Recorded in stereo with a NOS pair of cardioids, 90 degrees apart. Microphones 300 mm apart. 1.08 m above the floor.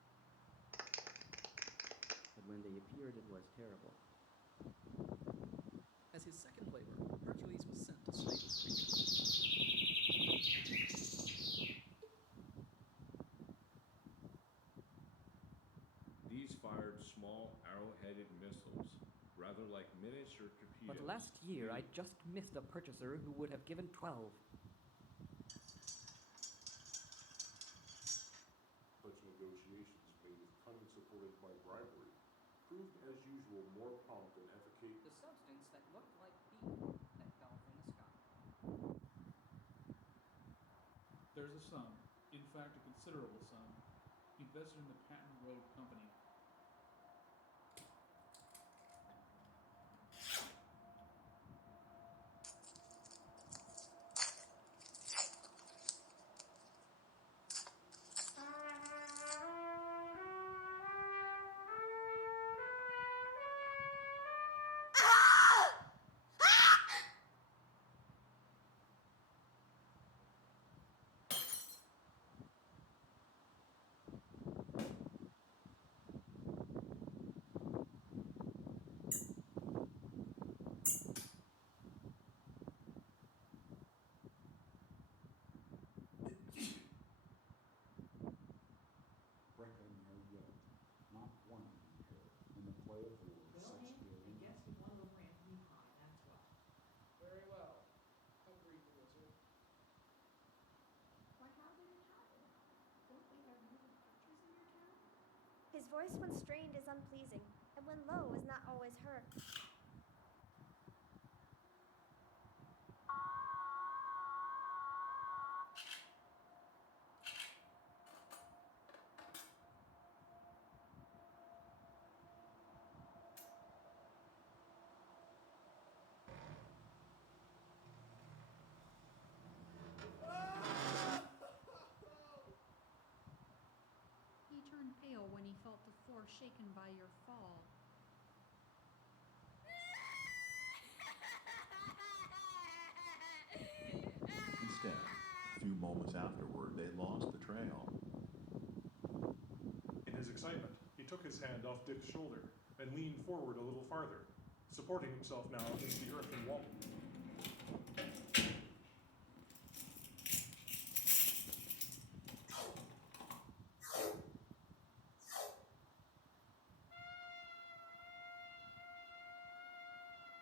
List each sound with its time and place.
0.7 s a clap: 5° right, 0.7 m
2.4 s a man speaking: 5° right, 0.6 m
6.1 s a man speaking: 40° right, 0.6 m
8.1 s a bird: 15° left, 3 m
12.0 s a cowbell: 20° right, 0.7 m
16.3 s a man speaking: 40° left, 0.8 m
20.9 s a man speaking: 5° right, 0.6 m
25.5 s cutlery clinking: 25° right, 1.5 m
29.0 s a man speaking: 15° right, 2.0 m
35.0 s a man speaking: straight ahead, 1.8 m
41.4 s a man speaking: 20° left, 1.3 m
47.7 s crushing: 5° right, 3 m
49.1 s a zipper: 45° left, 1.1 m
52.4 s tearing paper: straight ahead, 0.5 m
58.4 s a trumpet: 35° left, 2.5 m
64.9 s a scream: 15° left, 0.7 m
66.9 s a gasp: straight ahead, 1.7 m
71.3 s breaking glass: 40° left, 2.5 m
74.8 s a snare drum: 65° left, 1.7 m
79.1 s hammering: 5° right, 3 m
81.2 s a dropped coin: 60° left, 3.5 m
86.2 s a sneeze: 55° left, 4 m
89.6 s a man speaking: 10° right, 2.5 m
93.5 s a woman speaking: 45° left, 3 m
97.2 s a woman speaking: 20° right, 2.5 m
101.4 s a woman speaking: 20° left, 3 m
105.7 s a woman speaking: 65° right, 0.6 m
109.3 s chewing: 50° left, 4 m
113.1 s an alarm: 70° left, 0.7 m
115.8 s a camera shutter: 55° left, 4 m
118.1 s cutlery clinking: 60° left, 1.2 m
123.4 s a dropped coin: 45° left, 3 m
126.3 s a sliding door: 45° right, 0.6 m
130.2 s crying: 10° left, 1.7 m
134.5 s a woman speaking: 60° left, 0.8 m
139.6 s crying: 40° left, 0.6 m
144.6 s a man speaking: 15° right, 1.2 m
150.1 s a man speaking: 10° left, 1.9 m
155.6 s keys jangling: 40° left, 1.5 m
162.5 s tape being pulled: 55° left, 1.9 m
166.9 s a trumpet: 40° left, 3.5 m